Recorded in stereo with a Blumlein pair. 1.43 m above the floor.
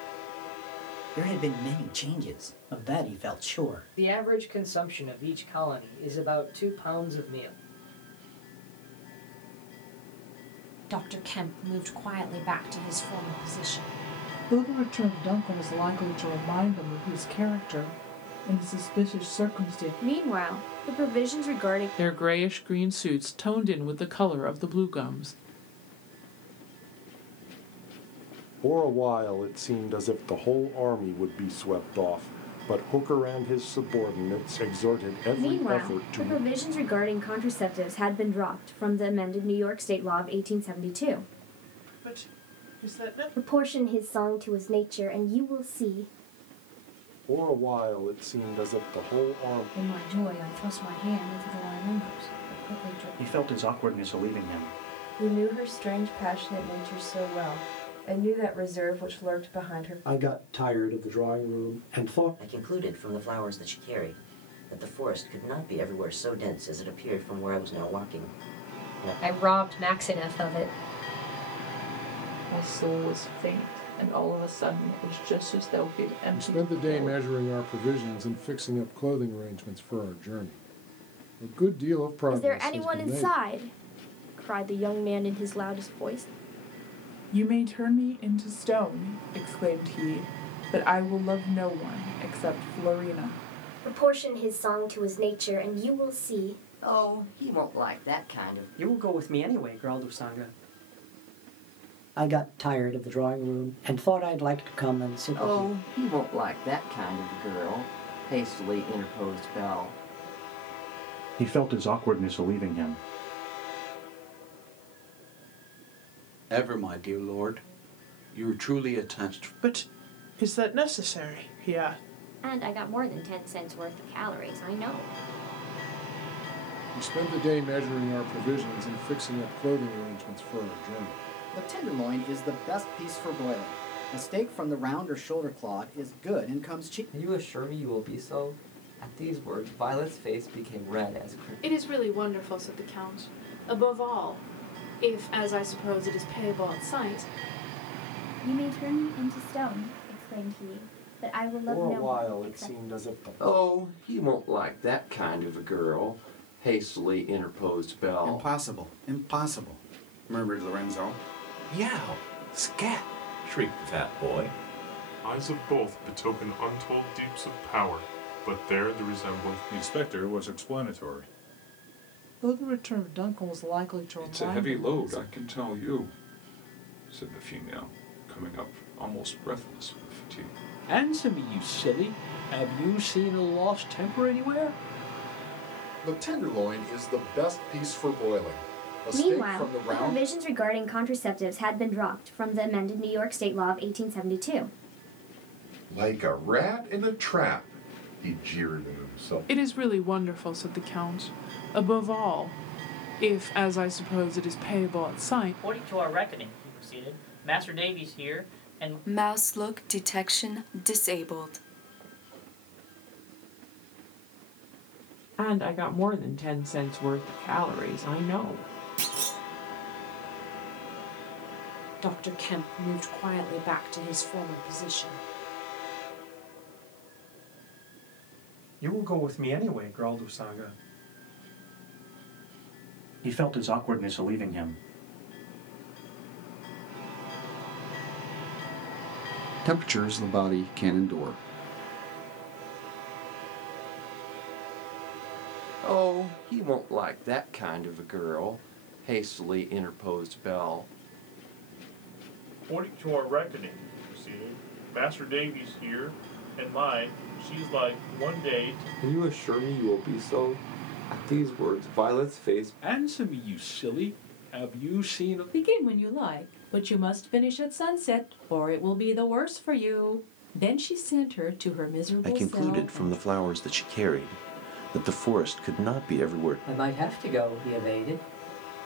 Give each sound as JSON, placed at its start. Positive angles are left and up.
{"t": 1.2, "sound": "a man speaking", "azimuth_deg": 30, "distance_m": 1.3}
{"t": 4.0, "sound": "a man speaking", "azimuth_deg": 65, "distance_m": 1.0}
{"t": 10.9, "sound": "a woman speaking", "azimuth_deg": -10, "distance_m": 1.3}
{"t": 14.5, "sound": "a woman speaking", "azimuth_deg": 30, "distance_m": 0.8}
{"t": 20.0, "sound": "a woman speaking", "azimuth_deg": -5, "distance_m": 0.7}
{"t": 22.0, "sound": "a woman speaking", "azimuth_deg": 25, "distance_m": 0.7}
{"t": 28.6, "sound": "a man speaking", "azimuth_deg": 35, "distance_m": 0.6}
{"t": 35.4, "sound": "a woman speaking", "azimuth_deg": 20, "distance_m": 0.7}
{"t": 42.0, "sound": "a woman speaking", "azimuth_deg": -65, "distance_m": 1.5}
{"t": 43.4, "sound": "a woman speaking", "azimuth_deg": -35, "distance_m": 0.6}
{"t": 47.3, "sound": "a man speaking", "azimuth_deg": -55, "distance_m": 0.6}
{"t": 49.8, "sound": "a woman speaking", "azimuth_deg": 10, "distance_m": 1.6}
{"t": 53.2, "sound": "a man speaking", "azimuth_deg": -55, "distance_m": 0.7}
{"t": 55.2, "sound": "a woman speaking", "azimuth_deg": 15, "distance_m": 1.6}
{"t": 60.0, "sound": "a man speaking", "azimuth_deg": 55, "distance_m": 1.0}
{"t": 62.4, "sound": "a man speaking", "azimuth_deg": -60, "distance_m": 1.3}
{"t": 69.2, "sound": "a woman speaking", "azimuth_deg": 15, "distance_m": 1.5}
{"t": 72.5, "sound": "a woman speaking", "azimuth_deg": -65, "distance_m": 0.7}
{"t": 76.3, "sound": "a man speaking", "azimuth_deg": 0, "distance_m": 0.5}
{"t": 82.3, "sound": "a woman speaking", "azimuth_deg": 0, "distance_m": 0.7}
{"t": 87.3, "sound": "a woman speaking", "azimuth_deg": 15, "distance_m": 0.9}
{"t": 93.8, "sound": "a woman speaking", "azimuth_deg": -60, "distance_m": 1.3}
{"t": 96.8, "sound": "a woman speaking", "azimuth_deg": 70, "distance_m": 0.7}
{"t": 98.8, "sound": "a man speaking", "azimuth_deg": -50, "distance_m": 0.8}
{"t": 102.2, "sound": "a man speaking", "azimuth_deg": -10, "distance_m": 0.9}
{"t": 105.3, "sound": "a woman speaking", "azimuth_deg": 10, "distance_m": 0.9}
{"t": 111.4, "sound": "a man speaking", "azimuth_deg": -20, "distance_m": 0.6}
{"t": 116.5, "sound": "a man speaking", "azimuth_deg": -25, "distance_m": 0.9}
{"t": 119.6, "sound": "a woman speaking", "azimuth_deg": -45, "distance_m": 0.6}
{"t": 122.4, "sound": "a woman speaking", "azimuth_deg": -40, "distance_m": 0.9}
{"t": 126.9, "sound": "a man speaking", "azimuth_deg": -5, "distance_m": 0.8}
{"t": 131.5, "sound": "a man speaking", "azimuth_deg": 5, "distance_m": 0.9}
{"t": 137.1, "sound": "a man speaking", "azimuth_deg": 10, "distance_m": 1.6}
{"t": 141.6, "sound": "a woman speaking", "azimuth_deg": 45, "distance_m": 1.0}
{"t": 148.4, "sound": "a woman speaking", "azimuth_deg": 5, "distance_m": 1.0}
{"t": 151.7, "sound": "a man speaking", "azimuth_deg": 10, "distance_m": 1.5}
{"t": 153.4, "sound": "a woman speaking", "azimuth_deg": 55, "distance_m": 1.0}
{"t": 158.2, "sound": "a man speaking", "azimuth_deg": -5, "distance_m": 1.1}
{"t": 161.7, "sound": "a man speaking", "azimuth_deg": -30, "distance_m": 1.1}
{"t": 165.2, "sound": "a man speaking", "azimuth_deg": 20, "distance_m": 1.5}
{"t": 169.7, "sound": "a man speaking", "azimuth_deg": 20, "distance_m": 0.8}
{"t": 172.4, "sound": "a woman speaking", "azimuth_deg": -30, "distance_m": 0.7}
{"t": 174.2, "sound": "a man speaking", "azimuth_deg": 15, "distance_m": 1.2}
{"t": 180.9, "sound": "a man speaking", "azimuth_deg": 40, "distance_m": 0.6}
{"t": 186.0, "sound": "a man speaking", "azimuth_deg": 10, "distance_m": 1.4}
{"t": 189.1, "sound": "a woman speaking", "azimuth_deg": -15, "distance_m": 0.7}
{"t": 195.9, "sound": "a man speaking", "azimuth_deg": -55, "distance_m": 1.3}
{"t": 199.5, "sound": "a woman speaking", "azimuth_deg": 25, "distance_m": 0.6}
{"t": 205.6, "sound": "a man speaking", "azimuth_deg": 10, "distance_m": 1.5}
{"t": 209.1, "sound": "a woman speaking", "azimuth_deg": 10, "distance_m": 0.5}
{"t": 215.4, "sound": "a woman speaking", "azimuth_deg": 25, "distance_m": 0.8}
{"t": 219.0, "sound": "a clunk", "azimuth_deg": -55, "distance_m": 0.6}
{"t": 222.0, "sound": "a woman speaking", "azimuth_deg": 50, "distance_m": 0.8}
{"t": 228.8, "sound": "a man speaking", "azimuth_deg": -45, "distance_m": 1.2}
{"t": 233.2, "sound": "a man speaking", "azimuth_deg": -35, "distance_m": 1.2}
{"t": 239.7, "sound": "a man speaking", "azimuth_deg": -25, "distance_m": 0.6}
{"t": 245.8, "sound": "a woman speaking", "azimuth_deg": -45, "distance_m": 0.5}
{"t": 252.7, "sound": "a man speaking", "azimuth_deg": -50, "distance_m": 1.2}
{"t": 259.0, "sound": "a man speaking", "azimuth_deg": -40, "distance_m": 1.0}
{"t": 262.8, "sound": "a man speaking", "azimuth_deg": 35, "distance_m": 0.8}
{"t": 265.5, "sound": "a woman speaking", "azimuth_deg": 55, "distance_m": 0.7}
{"t": 272.2, "sound": "a man speaking", "azimuth_deg": -30, "distance_m": 0.6}
{"t": 276.7, "sound": "a man speaking", "azimuth_deg": 20, "distance_m": 1.4}